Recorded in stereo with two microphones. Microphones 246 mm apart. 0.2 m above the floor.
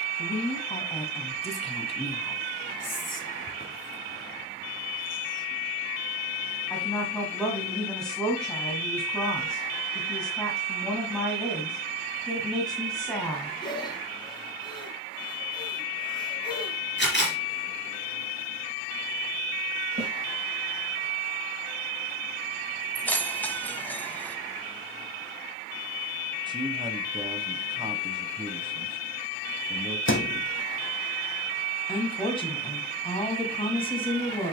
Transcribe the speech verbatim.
We are at a discount now. I cannot help loving even a slow child who is cross. If he is hatched from one of my eggs, then it makes me sad. two hundred thousand copies of Peterson's for milk. Unfortunately, all the promises in the world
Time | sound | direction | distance
0.2 | a woman speaking | 25° left (ahead or behind) | 1.3 m
2.8 | whispering | 35° left (ahead or behind) | 1.8 m
6.7 | a woman speaking | centre (ahead or behind) | 1.5 m
13.6 | breathing | 15° left (ahead or behind) | 1.6 m
17.0 | a camera shutter | 45° left (ahead or behind) | 3.5 m
20.0 | a snare drum | 40° right (ahead or behind) | 3.5 m
22.9 | keys jangling | 5° left (ahead or behind) | 0.9 m
26.5 | a man speaking | 20° right (ahead or behind) | 1.0 m
30.1 | a thud | 55° left (ahead or behind) | 1.0 m
31.9 | a woman speaking | 20° left (ahead or behind) | 1.8 m